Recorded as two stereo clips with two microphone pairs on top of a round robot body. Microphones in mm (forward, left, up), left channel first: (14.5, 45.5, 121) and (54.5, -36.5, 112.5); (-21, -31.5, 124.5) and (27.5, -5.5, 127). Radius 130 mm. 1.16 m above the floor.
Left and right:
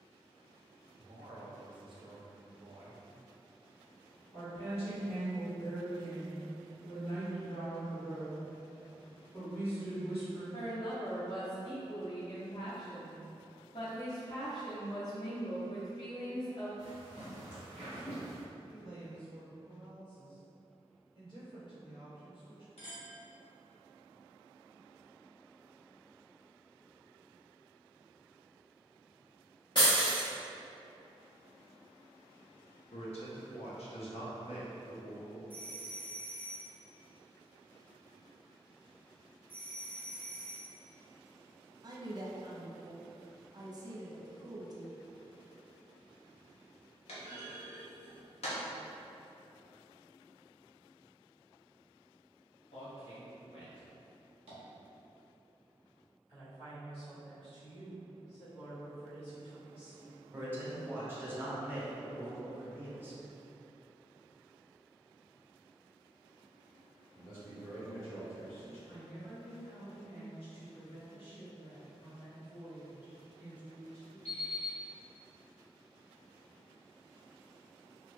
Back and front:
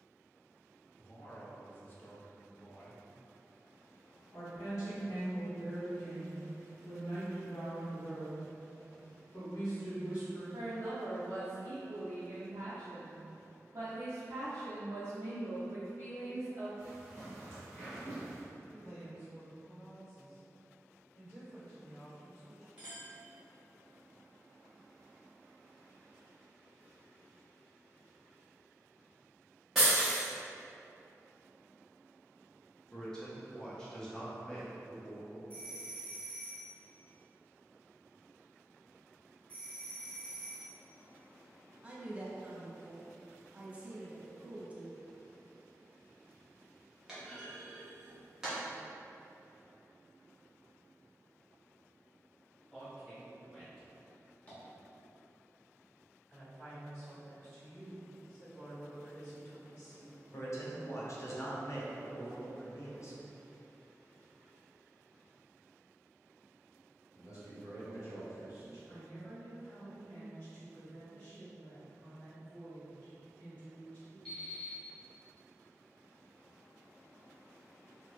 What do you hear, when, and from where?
1.0 s a man speaking: 95° right, 0.7 m
4.3 s a woman speaking: straight behind, 1.4 m
10.5 s a woman speaking: 70° left, 0.6 m
16.8 s footsteps: 155° left, 2.0 m; by 18.4 s 120° left, 1.6 m
18.7 s a woman speaking: 155° left, 1.5 m
22.8 s a clink: 100° left, 0.7 m
29.8 s breaking glass: 110° left, 0.5 m
32.9 s a man speaking: 130° left, 0.6 m
35.5 s a doorbell: 110° right, 0.8 m
41.8 s a woman speaking: 40° right, 0.8 m
47.1 s a clunk: 110° left, 0.6 m
52.7 s a man speaking: 125° left, 1.4 m
54.5 s tapping: 90° right, 0.6 m
56.3 s a woman speaking: 145° left, 1.5 m
60.3 s a man speaking: 130° right, 0.8 m
67.1 s a man speaking: straight behind, 1.5 m
68.9 s a woman speaking: 145° left, 1.5 m
74.2 s an alarm clock: 120° left, 0.8 m